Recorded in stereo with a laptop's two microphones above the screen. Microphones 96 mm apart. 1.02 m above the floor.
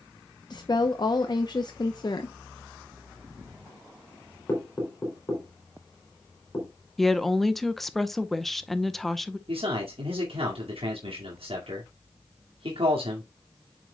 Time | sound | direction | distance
0.5 | a woman speaking | 50° left (ahead or behind) | 0.7 m
4.5 | knocking | 30° left (ahead or behind) | 3 m
7.0 | a woman speaking | 5° left (ahead or behind) | 0.7 m
9.5 | a man speaking | 80° right | 2 m